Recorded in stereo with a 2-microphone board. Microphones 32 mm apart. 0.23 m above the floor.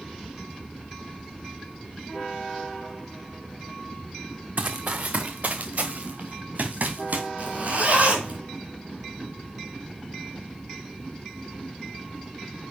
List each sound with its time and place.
4.6 s running footsteps: 65° right (ahead or behind), 0.9 m; by 7.3 s 75° right (ahead or behind), 3 m
7.4 s a zipper: 60° right (ahead or behind), 3 m